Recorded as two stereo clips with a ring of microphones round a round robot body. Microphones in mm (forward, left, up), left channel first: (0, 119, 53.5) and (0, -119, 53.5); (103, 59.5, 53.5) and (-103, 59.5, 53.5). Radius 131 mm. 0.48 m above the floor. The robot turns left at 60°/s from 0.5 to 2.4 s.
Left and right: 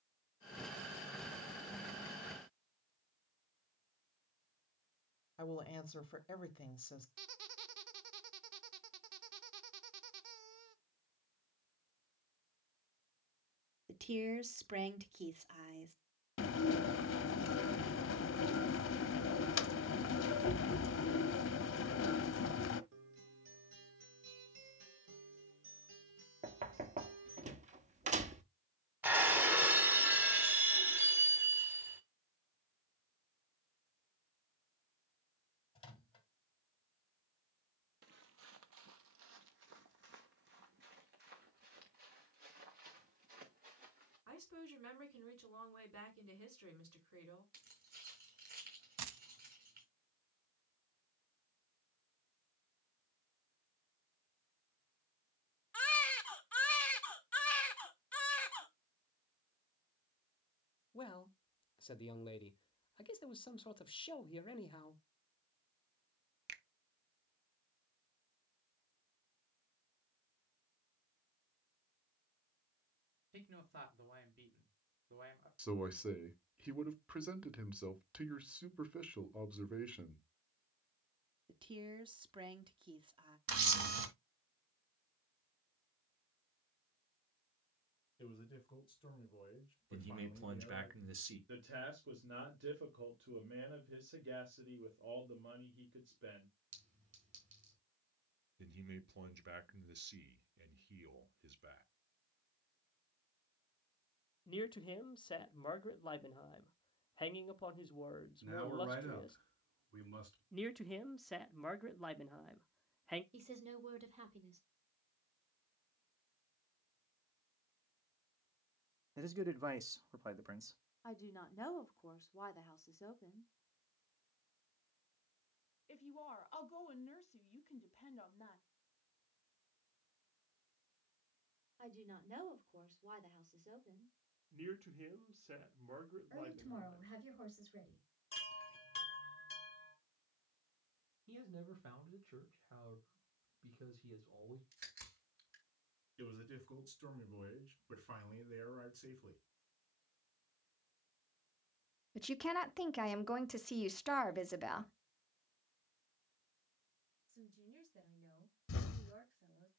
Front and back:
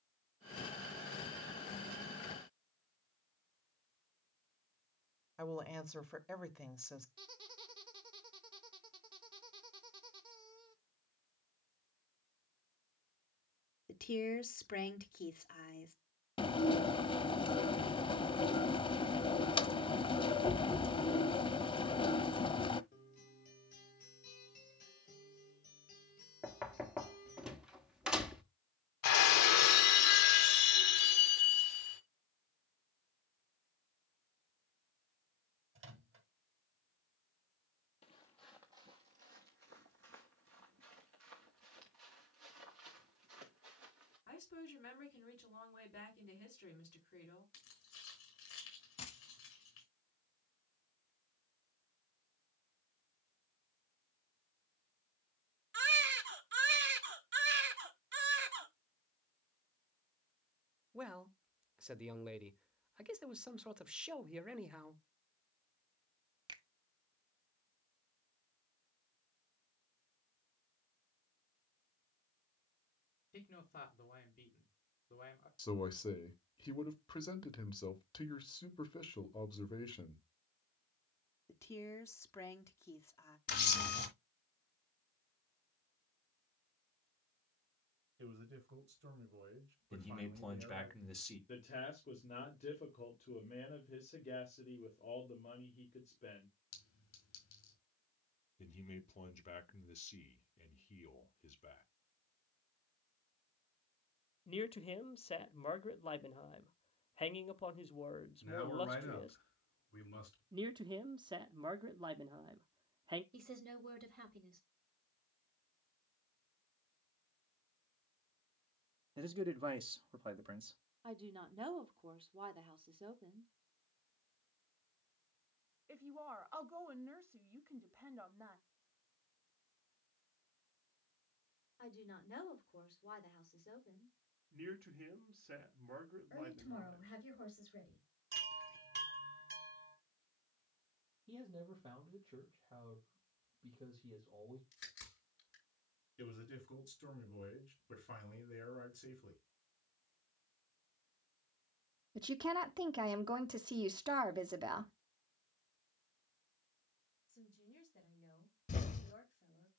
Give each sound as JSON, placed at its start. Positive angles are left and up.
{"t": 5.4, "sound": "a woman speaking", "azimuth_deg": 95, "distance_m": 1.0}
{"t": 7.2, "sound": "a squeak", "azimuth_deg": -110, "distance_m": 0.7}
{"t": 13.9, "sound": "a woman speaking", "azimuth_deg": -35, "distance_m": 1.1}
{"t": 16.4, "sound": "dishes clattering", "azimuth_deg": 65, "distance_m": 0.7}
{"t": 22.9, "sound": "a guitar", "azimuth_deg": -55, "distance_m": 2.0}
{"t": 26.4, "sound": "knocking", "azimuth_deg": -95, "distance_m": 1.1}
{"t": 29.0, "sound": "breaking glass", "azimuth_deg": -5, "distance_m": 0.8}
{"t": 35.8, "sound": "a microwave", "azimuth_deg": 160, "distance_m": 2.0}
{"t": 38.0, "sound": "footsteps", "azimuth_deg": -55, "distance_m": 0.6}
{"t": 44.3, "sound": "a woman speaking", "azimuth_deg": -60, "distance_m": 5.0}
{"t": 47.5, "sound": "keys jangling", "azimuth_deg": -35, "distance_m": 5.0}
{"t": 49.0, "sound": "a dropped coin", "azimuth_deg": -70, "distance_m": 0.7}
{"t": 55.7, "sound": "a baby crying", "azimuth_deg": 175, "distance_m": 1.3}
{"t": 60.9, "sound": "a man speaking", "azimuth_deg": 100, "distance_m": 0.9}
{"t": 66.5, "sound": "a finger snap", "azimuth_deg": -120, "distance_m": 0.7}
{"t": 73.3, "sound": "a man speaking", "azimuth_deg": -50, "distance_m": 2.0}
{"t": 75.6, "sound": "a man speaking", "azimuth_deg": -15, "distance_m": 1.4}
{"t": 81.5, "sound": "a woman speaking", "azimuth_deg": -55, "distance_m": 1.0}
{"t": 83.5, "sound": "a camera shutter", "azimuth_deg": -60, "distance_m": 2.0}
{"t": 88.2, "sound": "a man speaking", "azimuth_deg": 160, "distance_m": 2.5}
{"t": 89.9, "sound": "a man speaking", "azimuth_deg": -90, "distance_m": 1.8}
{"t": 91.5, "sound": "a man speaking", "azimuth_deg": -55, "distance_m": 2.0}
{"t": 96.7, "sound": "a clink", "azimuth_deg": -30, "distance_m": 4.5}
{"t": 98.6, "sound": "a man speaking", "azimuth_deg": -55, "distance_m": 1.4}
{"t": 104.5, "sound": "a man speaking", "azimuth_deg": 35, "distance_m": 0.8}
{"t": 108.4, "sound": "a man speaking", "azimuth_deg": -45, "distance_m": 5.5}
{"t": 110.5, "sound": "a man speaking", "azimuth_deg": 180, "distance_m": 0.7}
{"t": 113.3, "sound": "a woman speaking", "azimuth_deg": -145, "distance_m": 2.0}
{"t": 119.2, "sound": "a man speaking", "azimuth_deg": -150, "distance_m": 0.7}
{"t": 121.0, "sound": "a woman speaking", "azimuth_deg": 155, "distance_m": 0.9}
{"t": 125.9, "sound": "a woman speaking", "azimuth_deg": 110, "distance_m": 1.1}
{"t": 131.8, "sound": "a woman speaking", "azimuth_deg": -35, "distance_m": 2.0}
{"t": 134.5, "sound": "a man speaking", "azimuth_deg": -150, "distance_m": 1.5}
{"t": 136.3, "sound": "a woman speaking", "azimuth_deg": -45, "distance_m": 6.5}
{"t": 138.3, "sound": "a chime", "azimuth_deg": 155, "distance_m": 2.5}
{"t": 141.3, "sound": "a man speaking", "azimuth_deg": -115, "distance_m": 2.0}
{"t": 144.7, "sound": "a crack", "azimuth_deg": -40, "distance_m": 6.0}
{"t": 146.2, "sound": "a man speaking", "azimuth_deg": -55, "distance_m": 5.0}
{"t": 152.2, "sound": "a woman speaking", "azimuth_deg": 180, "distance_m": 0.8}
{"t": 157.3, "sound": "a woman speaking", "azimuth_deg": -60, "distance_m": 4.0}
{"t": 158.7, "sound": "an explosion", "azimuth_deg": 55, "distance_m": 0.6}